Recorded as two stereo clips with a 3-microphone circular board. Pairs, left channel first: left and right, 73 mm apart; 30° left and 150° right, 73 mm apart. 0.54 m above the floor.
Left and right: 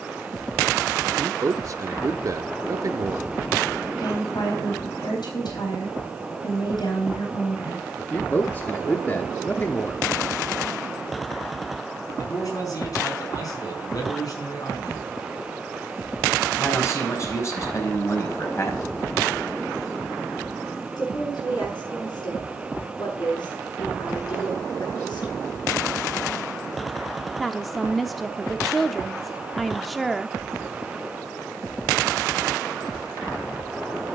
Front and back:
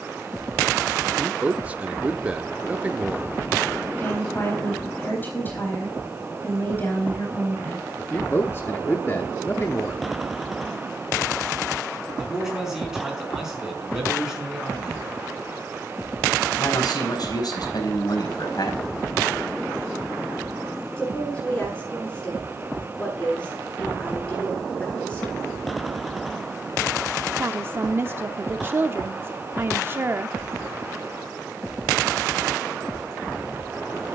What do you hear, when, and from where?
1.1 s a man speaking: 85° right, 0.9 m
4.0 s a woman speaking: 90° left, 4 m
8.0 s a man speaking: 50° left, 1.0 m
12.2 s a man speaking: 125° left, 5 m
16.6 s a man speaking: 45° left, 4.5 m
21.0 s a woman speaking: 105° left, 9 m
27.4 s a woman speaking: straight behind, 0.8 m